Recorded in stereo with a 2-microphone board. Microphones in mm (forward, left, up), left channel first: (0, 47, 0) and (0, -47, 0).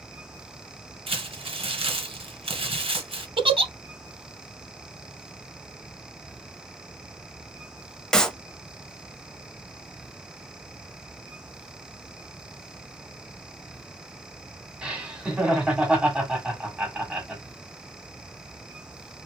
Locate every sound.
1.1 s crumpling: 70° right (ahead or behind), 2.5 m
3.4 s a giggle: 65° right (ahead or behind), 0.5 m
8.1 s a clap: 5° left (ahead or behind), 0.7 m
14.8 s laughter: 10° right (ahead or behind), 1.7 m